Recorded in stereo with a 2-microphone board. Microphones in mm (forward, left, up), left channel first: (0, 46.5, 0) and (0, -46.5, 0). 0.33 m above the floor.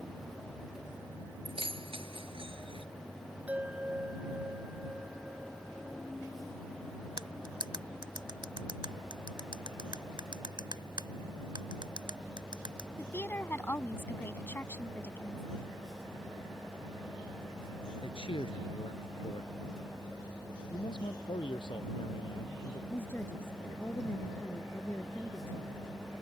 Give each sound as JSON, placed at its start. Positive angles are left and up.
{"t": 1.4, "sound": "keys jangling", "side_deg": -75}
{"t": 3.5, "sound": "a bell", "side_deg": -15}
{"t": 7.2, "sound": "cutlery clinking", "side_deg": -60}
{"t": 13.0, "sound": "a woman speaking", "side_deg": 25}
{"t": 18.0, "sound": "a man speaking", "side_deg": 80}
{"t": 20.7, "sound": "a man speaking", "side_deg": 60}
{"t": 22.9, "sound": "a woman speaking", "side_deg": 25}